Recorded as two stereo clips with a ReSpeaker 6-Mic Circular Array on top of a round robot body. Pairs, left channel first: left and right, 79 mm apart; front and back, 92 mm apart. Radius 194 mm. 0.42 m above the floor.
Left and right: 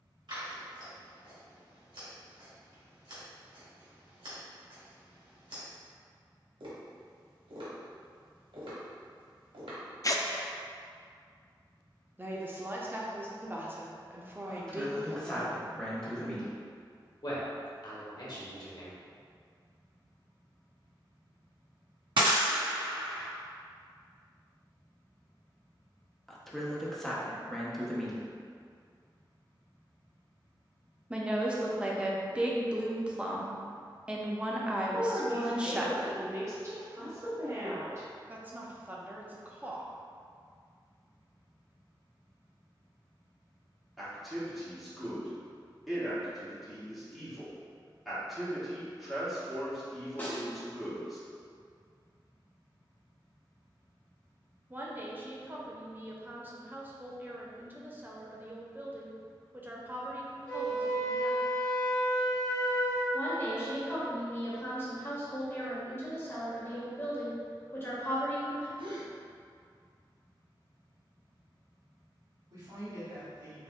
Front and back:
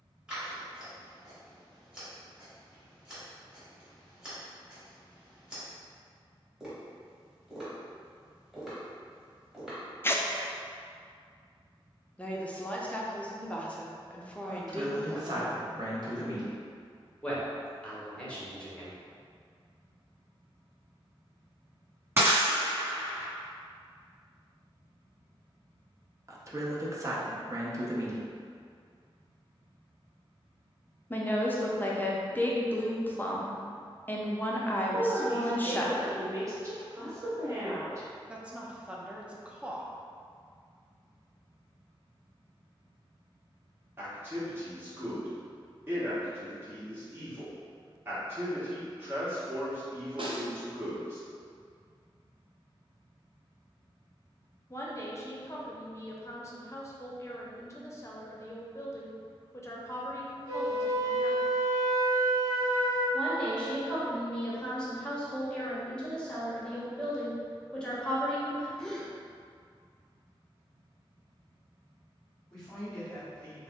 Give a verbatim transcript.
Lay the sliced apples in the batter and fry in เธอ deep ต้องใส่ ran to the meat Well, I'm actually vegetarian. A thrill of excitement ran through the meeting. My nose looked like a big blue plum, and one eye was oh, swollen shut. What are you making such a fuss about? That's not thunder, it's a caw. Activity is good. Inactivity is evil. Activity transforms evil into good. One day she accompanied me upon some household errand into the cellar of the old building, which our poverty compelled us to inhabit. One day she accompanied me upon some household errand into the cellar of the old building, which our poverty compelled. We find it at the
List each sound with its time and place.
0.3 s scissors: 100° right, 1.7 m
6.6 s tapping: 95° right, 0.9 m
10.0 s tearing paper: 60° left, 0.5 m
12.2 s a woman speaking: 60° right, 0.8 m
14.5 s a man speaking: 170° left, 1.3 m
17.2 s a man speaking: 75° left, 1.2 m
22.2 s breaking glass: 115° right, 0.8 m
26.3 s a man speaking: 175° left, 0.9 m
31.1 s a woman speaking: 30° right, 0.7 m
34.9 s a woman speaking: 130° right, 1.4 m
38.3 s a woman speaking: 120° right, 0.7 m
44.0 s a man speaking: straight behind, 1.5 m
50.2 s a snare drum: 155° left, 0.7 m
54.7 s a woman speaking: 35° right, 0.8 m
60.5 s a flute: 140° left, 0.7 m
63.1 s a woman speaking: 70° left, 1.3 m
68.8 s a gasp: 85° right, 0.5 m
72.5 s a man speaking: 80° right, 1.9 m